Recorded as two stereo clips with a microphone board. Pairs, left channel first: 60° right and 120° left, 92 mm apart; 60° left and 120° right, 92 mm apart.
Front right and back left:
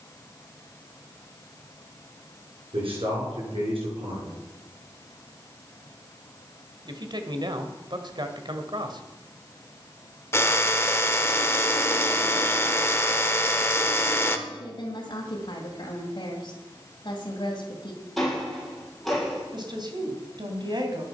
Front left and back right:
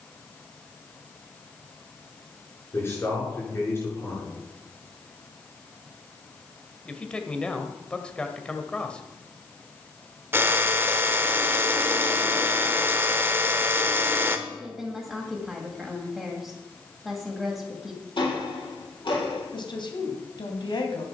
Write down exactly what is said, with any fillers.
They stopped and gazed upon him. If you take me now, Buck's got to come across. She'd been less occupied with her own affairs, less engrossed with people. Esto es you, Don Diego.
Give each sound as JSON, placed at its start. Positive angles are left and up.
{"t": 2.7, "sound": "a man speaking", "azimuth_deg": 120, "distance_m": 6.0}
{"t": 6.8, "sound": "a man speaking", "azimuth_deg": 135, "distance_m": 1.5}
{"t": 10.3, "sound": "a drill", "azimuth_deg": -85, "distance_m": 1.0}
{"t": 14.5, "sound": "a woman speaking", "azimuth_deg": -30, "distance_m": 2.0}
{"t": 18.2, "sound": "ticking", "azimuth_deg": 25, "distance_m": 3.0}
{"t": 19.5, "sound": "a woman speaking", "azimuth_deg": 90, "distance_m": 2.5}